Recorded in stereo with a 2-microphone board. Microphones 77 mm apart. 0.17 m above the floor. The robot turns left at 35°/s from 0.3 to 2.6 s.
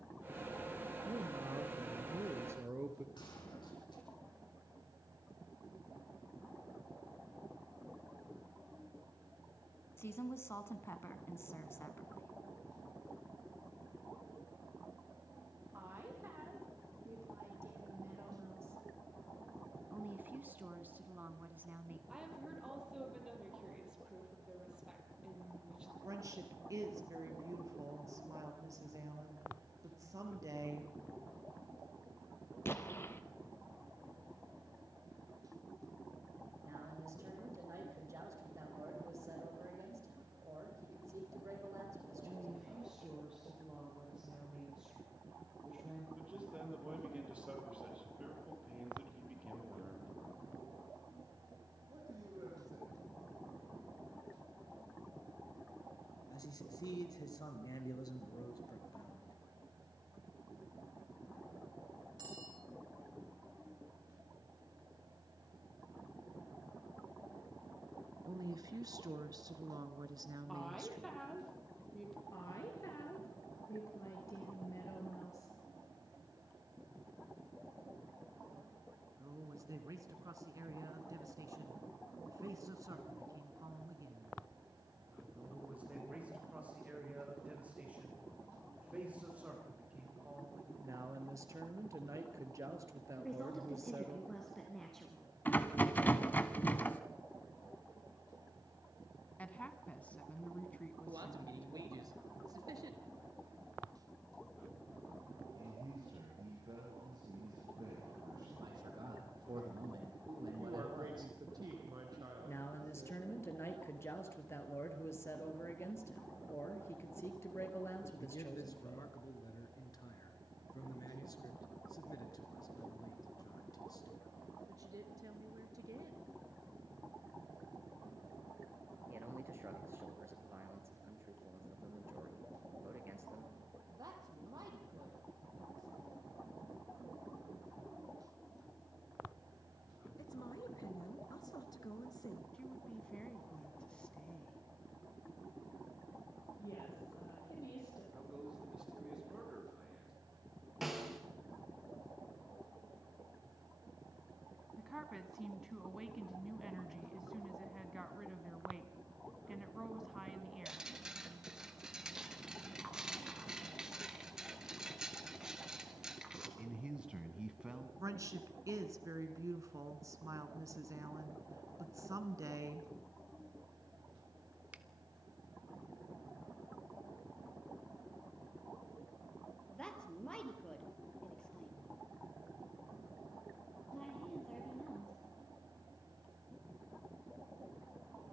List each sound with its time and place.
1.1 s a man speaking: 90° right, 2.5 m; by 3.0 s 145° right, 2.5 m
3.1 s a gunshot: 80° left, 7 m
10.0 s a woman speaking: 30° left (ahead or behind), 1.6 m
15.7 s a woman speaking: 35° right (ahead or behind), 6.5 m
19.9 s a woman speaking: 25° right (ahead or behind), 1.3 m
22.1 s a woman speaking: 10° right (ahead or behind), 6 m
26.0 s a woman speaking: 50° right (ahead or behind), 4 m
32.6 s an explosion: 35° left (ahead or behind), 1.2 m
36.6 s a man speaking: 45° right (ahead or behind), 9 m
42.2 s a woman speaking: 15° right (ahead or behind), 5 m
46.2 s a man speaking: 15° right (ahead or behind), 6 m
51.9 s a man speaking: 55° right (ahead or behind), 10 m
56.3 s a man speaking: 55° left (ahead or behind), 3 m
62.2 s a bell: 85° right, 9.5 m
68.2 s a woman speaking: 55° right (ahead or behind), 1.8 m
70.5 s a woman speaking: centre (ahead or behind), 6 m
72.3 s a woman speaking: 50° left (ahead or behind), 2.5 m
79.2 s a man speaking: 50° right (ahead or behind), 1.9 m
85.3 s a man speaking: 20° right (ahead or behind), 9 m
90.8 s a man speaking: 40° right (ahead or behind), 3 m
93.2 s a woman speaking: 5° left (ahead or behind), 3 m
95.5 s a rattle: 25° left (ahead or behind), 1.2 m
99.4 s a woman speaking: 20° left (ahead or behind), 1.7 m
101.1 s a man speaking: 55° right (ahead or behind), 3 m
105.5 s a man speaking: 70° right (ahead or behind), 9 m
108.6 s a man speaking: 75° right (ahead or behind), 8 m
110.6 s a woman speaking: 60° right (ahead or behind), 3 m
112.4 s a man speaking: 35° left (ahead or behind), 3.5 m
118.2 s a man speaking: 55° left (ahead or behind), 2 m
124.7 s a woman speaking: 50° right (ahead or behind), 2.5 m
129.1 s a man speaking: 35° right (ahead or behind), 3.5 m
133.9 s a woman speaking: 60° right (ahead or behind), 6 m
140.2 s a woman speaking: 55° left (ahead or behind), 2.0 m
142.5 s a woman speaking: 10° left (ahead or behind), 1.4 m
146.6 s a woman speaking: 50° left (ahead or behind), 6 m
148.1 s a man speaking: 10° right (ahead or behind), 7 m
150.8 s a snare drum: centre (ahead or behind), 4 m
154.8 s a woman speaking: 5° right (ahead or behind), 1.5 m
160.7 s dripping: 10° right (ahead or behind), 2.0 m
166.6 s a man speaking: 15° right (ahead or behind), 1.3 m
168.0 s a woman speaking: 45° right (ahead or behind), 2 m
174.7 s a finger snap: 20° right (ahead or behind), 0.9 m
179.7 s a woman speaking: 15° left (ahead or behind), 3.5 m
183.9 s a woman speaking: 15° left (ahead or behind), 4 m